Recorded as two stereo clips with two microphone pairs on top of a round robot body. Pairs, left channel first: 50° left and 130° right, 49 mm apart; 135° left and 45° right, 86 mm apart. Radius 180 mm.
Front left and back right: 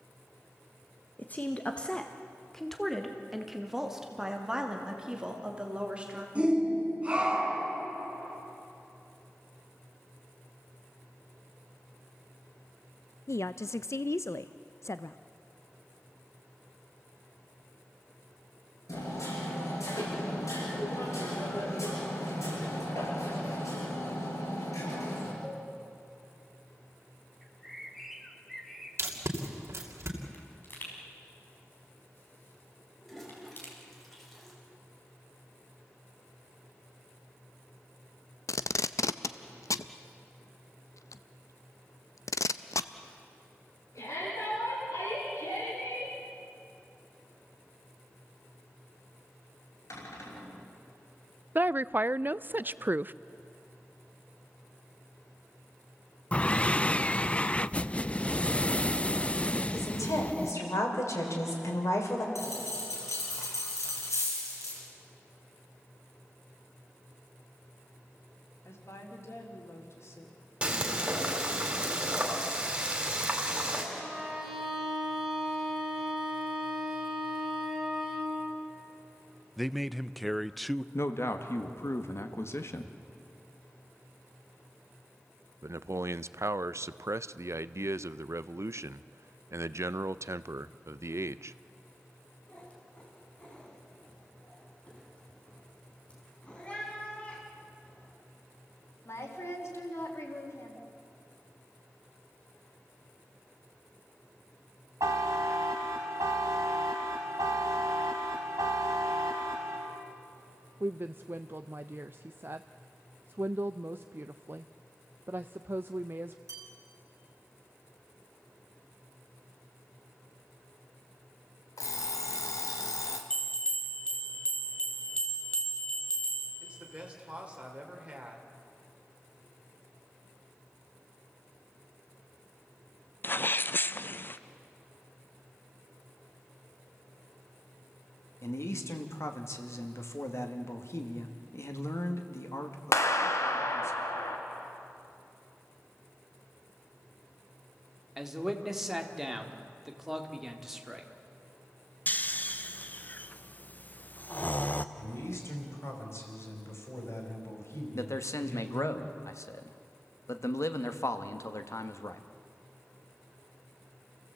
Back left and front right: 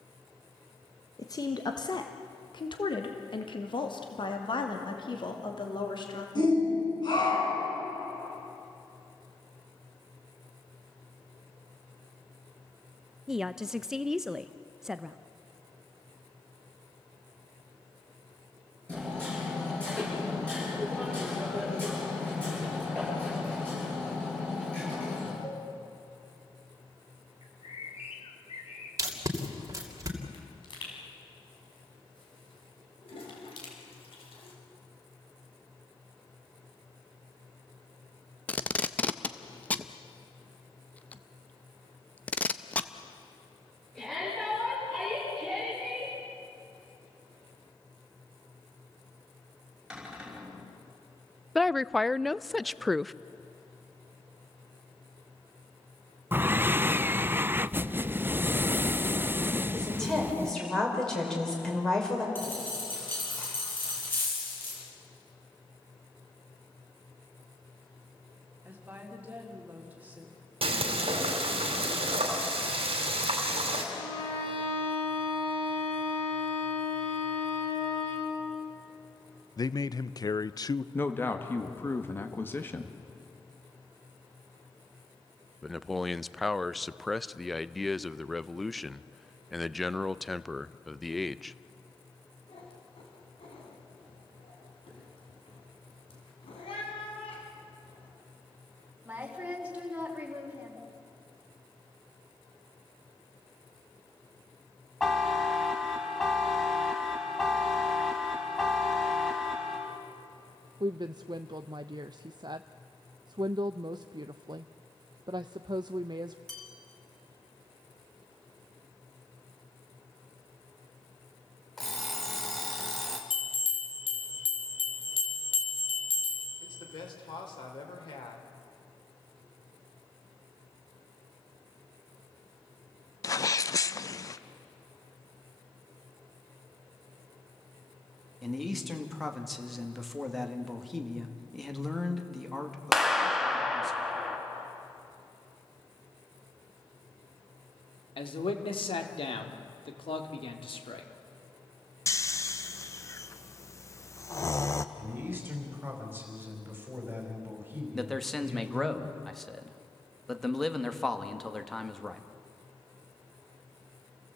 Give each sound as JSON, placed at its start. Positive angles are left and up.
{"t": 1.2, "sound": "a woman speaking", "azimuth_deg": 95, "distance_m": 1.4}
{"t": 6.3, "sound": "a shout", "azimuth_deg": 165, "distance_m": 6.5}
{"t": 13.3, "sound": "a woman speaking", "azimuth_deg": 40, "distance_m": 0.6}
{"t": 18.9, "sound": "hammering", "azimuth_deg": 55, "distance_m": 10.0}
{"t": 25.4, "sound": "a cowbell", "azimuth_deg": 145, "distance_m": 9.0}
{"t": 27.4, "sound": "a bird", "azimuth_deg": 140, "distance_m": 2.0}
{"t": 29.0, "sound": "tape being pulled", "azimuth_deg": -100, "distance_m": 2.5}
{"t": 30.3, "sound": "a pop", "azimuth_deg": 100, "distance_m": 5.0}
{"t": 33.0, "sound": "a toilet flushing", "azimuth_deg": 135, "distance_m": 5.5}
{"t": 38.5, "sound": "tape being pulled", "azimuth_deg": 60, "distance_m": 0.6}
{"t": 44.0, "sound": "a shout", "azimuth_deg": 50, "distance_m": 9.5}
{"t": 49.9, "sound": "a cupboard door", "azimuth_deg": 35, "distance_m": 5.5}
{"t": 51.5, "sound": "a woman speaking", "azimuth_deg": -145, "distance_m": 0.6}
{"t": 56.3, "sound": "breathing", "azimuth_deg": 10, "distance_m": 0.6}
{"t": 59.7, "sound": "a woman speaking", "azimuth_deg": 50, "distance_m": 4.5}
{"t": 62.4, "sound": "a dropped coin", "azimuth_deg": 65, "distance_m": 7.0}
{"t": 68.7, "sound": "a woman speaking", "azimuth_deg": 25, "distance_m": 3.5}
{"t": 70.6, "sound": "frying", "azimuth_deg": -60, "distance_m": 2.5}
{"t": 73.9, "sound": "a violin", "azimuth_deg": 150, "distance_m": 8.0}
{"t": 79.6, "sound": "a man speaking", "azimuth_deg": 135, "distance_m": 0.7}
{"t": 80.9, "sound": "a man speaking", "azimuth_deg": 70, "distance_m": 1.8}
{"t": 85.6, "sound": "a man speaking", "azimuth_deg": -140, "distance_m": 0.6}
{"t": 92.5, "sound": "a cat meowing", "azimuth_deg": 120, "distance_m": 4.5}
{"t": 99.0, "sound": "a woman speaking", "azimuth_deg": 30, "distance_m": 4.0}
{"t": 105.0, "sound": "a buzzer", "azimuth_deg": -135, "distance_m": 0.8}
{"t": 110.8, "sound": "a woman speaking", "azimuth_deg": -85, "distance_m": 0.6}
{"t": 116.5, "sound": "a bell", "azimuth_deg": -140, "distance_m": 2.5}
{"t": 121.8, "sound": "an alarm clock", "azimuth_deg": 45, "distance_m": 1.1}
{"t": 123.3, "sound": "a bell", "azimuth_deg": 125, "distance_m": 5.0}
{"t": 126.6, "sound": "a man speaking", "azimuth_deg": 165, "distance_m": 3.5}
{"t": 133.2, "sound": "a sneeze", "azimuth_deg": 90, "distance_m": 0.7}
{"t": 138.4, "sound": "a man speaking", "azimuth_deg": 45, "distance_m": 2.0}
{"t": 142.9, "sound": "a clap", "azimuth_deg": 45, "distance_m": 1.7}
{"t": 148.2, "sound": "a man speaking", "azimuth_deg": 150, "distance_m": 2.0}
{"t": 152.1, "sound": "snoring", "azimuth_deg": 90, "distance_m": 1.0}
{"t": 154.9, "sound": "a man speaking", "azimuth_deg": 25, "distance_m": 4.5}
{"t": 157.9, "sound": "a man speaking", "azimuth_deg": 50, "distance_m": 1.4}